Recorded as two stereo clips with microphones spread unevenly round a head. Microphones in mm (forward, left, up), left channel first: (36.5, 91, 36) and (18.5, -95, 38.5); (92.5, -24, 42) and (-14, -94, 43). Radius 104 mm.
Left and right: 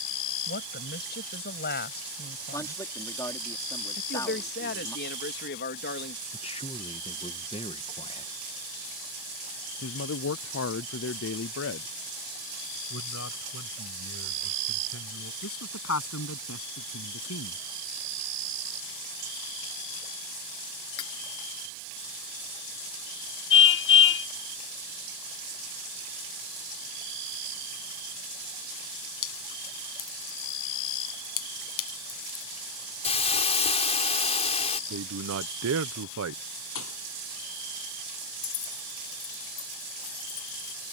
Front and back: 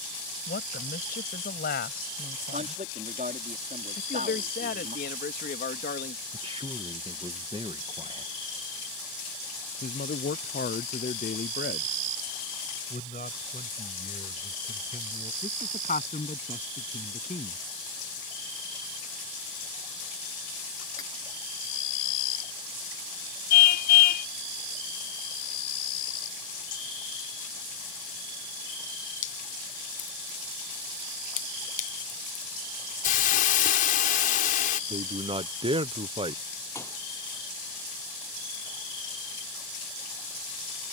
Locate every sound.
0.5 s a woman speaking: 50° left
2.5 s a man speaking: 160° left
4.0 s a man speaking: 50° left
6.3 s a man speaking: 145° left
9.8 s a man speaking: 65° left
12.9 s a man speaking: 85° left
15.4 s a man speaking: 85° left
21.0 s cutlery clinking: 105° left
23.5 s a car horn: 65° left
29.2 s dripping: 80° left
33.0 s a hiss: 25° left
34.9 s a man speaking: 100° right
36.8 s a thud: 110° left
38.4 s keys jangling: 125° left